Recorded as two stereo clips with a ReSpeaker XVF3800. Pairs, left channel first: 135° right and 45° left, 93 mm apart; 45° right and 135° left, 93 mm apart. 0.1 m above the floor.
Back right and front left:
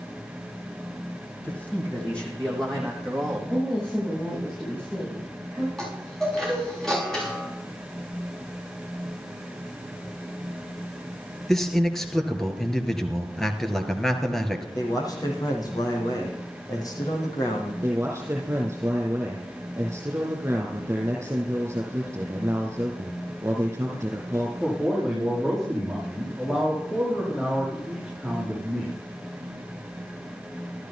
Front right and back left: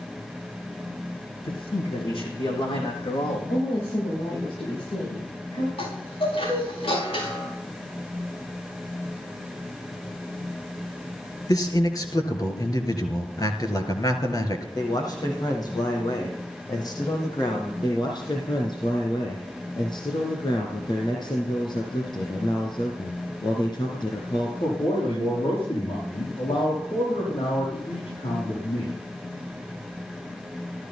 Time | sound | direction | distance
1.4 | a man speaking | 60° right | 4 m
3.5 | a woman speaking | 60° right | 8.5 m
5.8 | a chime | 50° right | 7.5 m
11.5 | a man speaking | 50° right | 2 m
14.8 | a man speaking | 90° right | 4.5 m
17.8 | a man speaking | 15° right | 3.5 m
24.6 | a man speaking | 50° right | 6.5 m